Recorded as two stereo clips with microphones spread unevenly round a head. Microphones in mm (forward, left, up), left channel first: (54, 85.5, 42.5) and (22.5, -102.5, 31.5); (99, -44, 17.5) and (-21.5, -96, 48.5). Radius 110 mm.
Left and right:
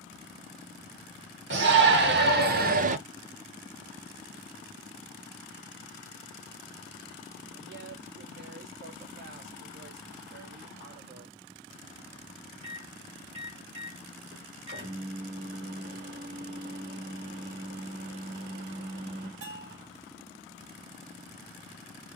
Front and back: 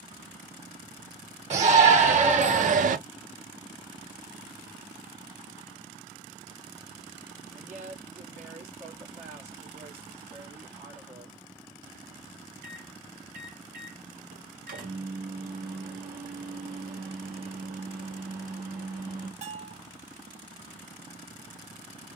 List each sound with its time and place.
1.5 s a shout: 130° right, 2.5 m; by 3.0 s 145° right, 0.8 m
7.5 s a woman speaking: 130° right, 1.6 m
12.6 s a microwave: 160° right, 1.6 m
19.4 s a bell: 135° right, 1.7 m